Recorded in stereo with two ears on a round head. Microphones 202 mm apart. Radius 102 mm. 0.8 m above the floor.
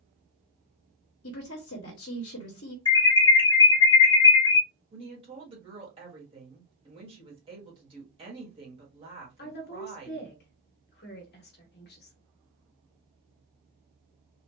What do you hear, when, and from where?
1.2 s a woman speaking: 55° left (ahead or behind), 0.9 m
2.9 s an alarm: 20° left (ahead or behind), 1.4 m
4.9 s a woman speaking: 25° right (ahead or behind), 1.5 m
9.4 s a woman speaking: 45° left (ahead or behind), 1.0 m